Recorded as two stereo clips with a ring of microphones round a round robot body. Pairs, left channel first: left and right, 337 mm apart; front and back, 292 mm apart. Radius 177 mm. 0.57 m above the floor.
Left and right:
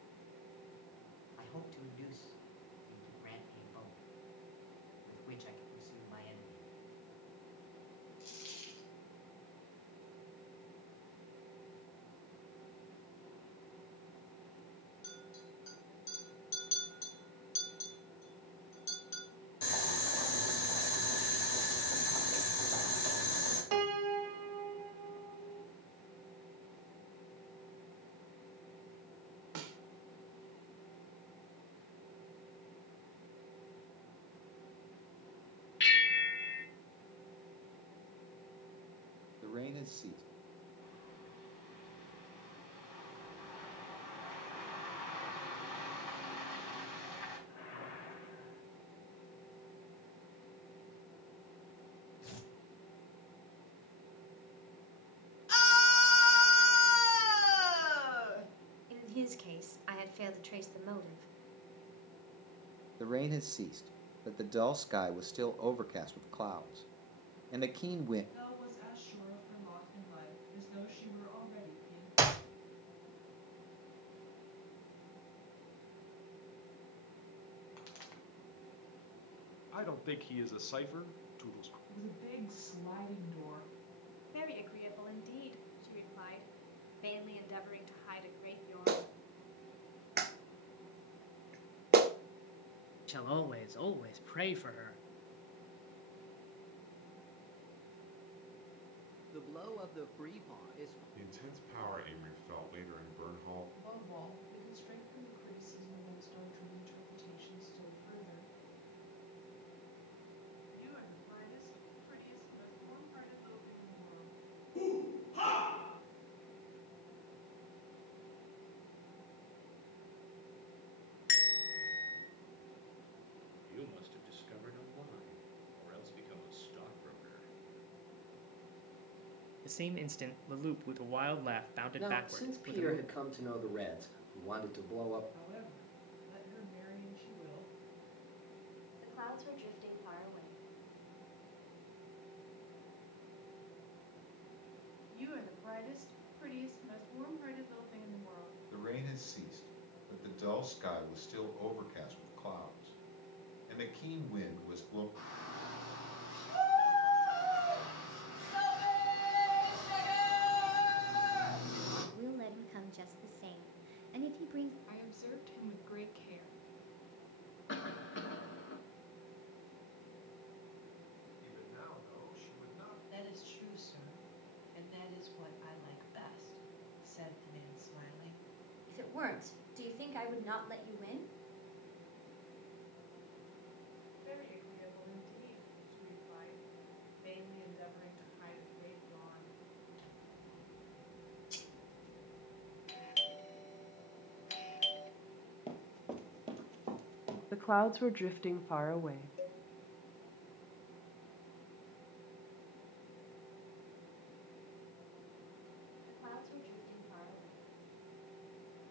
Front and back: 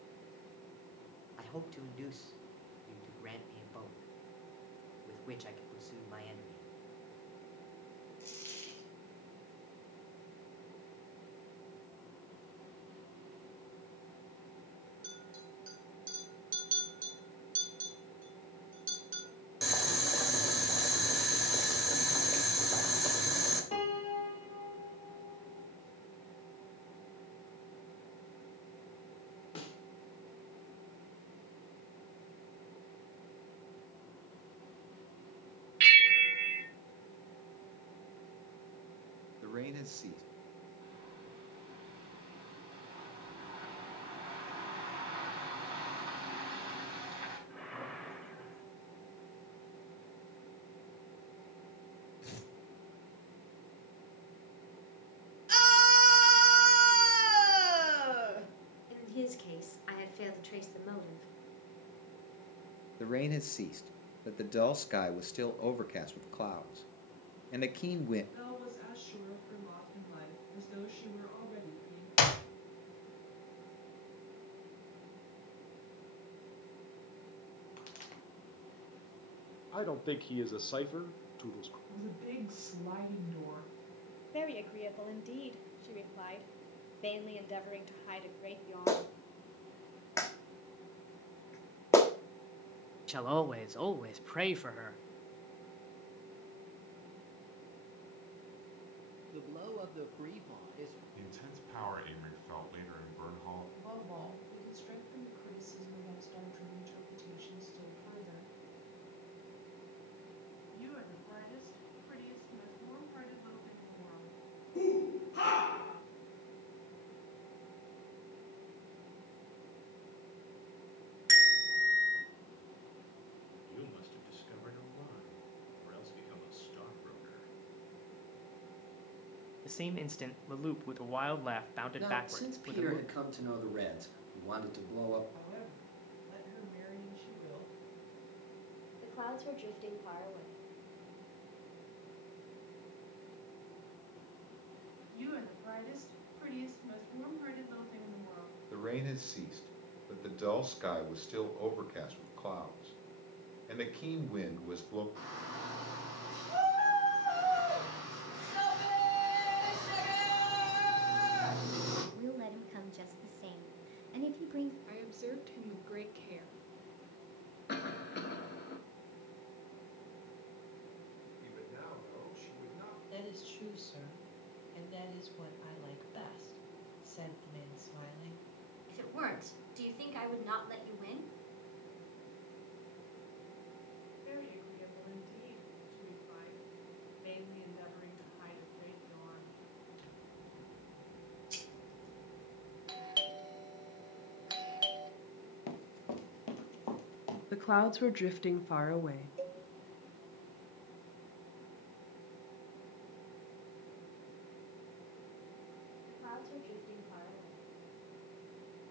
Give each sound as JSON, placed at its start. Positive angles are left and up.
{"t": 1.4, "sound": "a man speaking", "azimuth_deg": 90, "distance_m": 2.0}
{"t": 8.2, "sound": "a dropped coin", "azimuth_deg": 85, "distance_m": 2.5}
{"t": 15.0, "sound": "a clink", "azimuth_deg": 120, "distance_m": 4.0}
{"t": 19.6, "sound": "boiling", "azimuth_deg": 90, "distance_m": 3.5}
{"t": 23.7, "sound": "a piano", "azimuth_deg": -70, "distance_m": 0.6}
{"t": 29.6, "sound": "a snare drum", "azimuth_deg": -70, "distance_m": 0.9}
{"t": 35.8, "sound": "a bell", "azimuth_deg": 150, "distance_m": 1.0}
{"t": 39.4, "sound": "a man speaking", "azimuth_deg": -165, "distance_m": 0.9}
{"t": 40.8, "sound": "a bird", "azimuth_deg": 105, "distance_m": 5.5}
{"t": 47.5, "sound": "a whoosh", "azimuth_deg": 90, "distance_m": 1.5}
{"t": 52.2, "sound": "tearing paper", "azimuth_deg": 55, "distance_m": 2.0}
{"t": 55.5, "sound": "a scream", "azimuth_deg": 125, "distance_m": 1.7}
{"t": 58.9, "sound": "a woman speaking", "azimuth_deg": -50, "distance_m": 1.2}
{"t": 63.0, "sound": "a man speaking", "azimuth_deg": -25, "distance_m": 0.6}
{"t": 68.3, "sound": "a woman speaking", "azimuth_deg": 45, "distance_m": 4.0}
{"t": 72.2, "sound": "a clap", "azimuth_deg": -10, "distance_m": 1.5}
{"t": 77.8, "sound": "a pop", "azimuth_deg": 65, "distance_m": 2.5}
{"t": 79.7, "sound": "a man speaking", "azimuth_deg": 70, "distance_m": 1.0}
{"t": 81.9, "sound": "a woman speaking", "azimuth_deg": 115, "distance_m": 3.5}
{"t": 84.3, "sound": "a woman speaking", "azimuth_deg": 65, "distance_m": 1.3}
{"t": 88.9, "sound": "a clap", "azimuth_deg": -70, "distance_m": 1.0}
{"t": 93.1, "sound": "a man speaking", "azimuth_deg": 95, "distance_m": 0.7}
{"t": 99.3, "sound": "a man speaking", "azimuth_deg": 180, "distance_m": 0.7}
{"t": 101.2, "sound": "a man speaking", "azimuth_deg": -155, "distance_m": 1.6}
{"t": 103.7, "sound": "a woman speaking", "azimuth_deg": 100, "distance_m": 4.5}
{"t": 110.7, "sound": "a woman speaking", "azimuth_deg": 85, "distance_m": 4.0}
{"t": 114.8, "sound": "a shout", "azimuth_deg": 30, "distance_m": 1.2}
{"t": 121.3, "sound": "a bell", "azimuth_deg": 100, "distance_m": 2.5}
{"t": 123.7, "sound": "a man speaking", "azimuth_deg": -35, "distance_m": 2.0}
{"t": 129.7, "sound": "a man speaking", "azimuth_deg": -80, "distance_m": 0.6}
{"t": 132.0, "sound": "a man speaking", "azimuth_deg": 175, "distance_m": 1.8}
{"t": 135.3, "sound": "a woman speaking", "azimuth_deg": -170, "distance_m": 2.5}
{"t": 139.0, "sound": "a woman speaking", "azimuth_deg": 70, "distance_m": 2.5}
{"t": 145.1, "sound": "a woman speaking", "azimuth_deg": -175, "distance_m": 3.0}
{"t": 148.7, "sound": "a man speaking", "azimuth_deg": 95, "distance_m": 2.5}
{"t": 155.2, "sound": "a shout", "azimuth_deg": 130, "distance_m": 3.5}
{"t": 162.1, "sound": "a woman speaking", "azimuth_deg": -140, "distance_m": 0.9}
{"t": 164.9, "sound": "a woman speaking", "azimuth_deg": 125, "distance_m": 1.5}
{"t": 167.7, "sound": "a cough", "azimuth_deg": 45, "distance_m": 1.6}
{"t": 171.4, "sound": "a man speaking", "azimuth_deg": 125, "distance_m": 3.0}
{"t": 173.1, "sound": "a woman speaking", "azimuth_deg": 70, "distance_m": 3.0}
{"t": 178.9, "sound": "a woman speaking", "azimuth_deg": -170, "distance_m": 2.5}
{"t": 184.2, "sound": "a woman speaking", "azimuth_deg": 35, "distance_m": 3.5}
{"t": 190.0, "sound": "scissors", "azimuth_deg": 120, "distance_m": 3.5}
{"t": 192.9, "sound": "a doorbell", "azimuth_deg": 125, "distance_m": 1.0}
{"t": 195.7, "sound": "running footsteps", "azimuth_deg": 20, "distance_m": 0.8}
{"t": 197.5, "sound": "a woman speaking", "azimuth_deg": 10, "distance_m": 0.7}
{"t": 199.4, "sound": "a cowbell", "azimuth_deg": 110, "distance_m": 1.0}
{"t": 206.1, "sound": "a woman speaking", "azimuth_deg": 60, "distance_m": 4.0}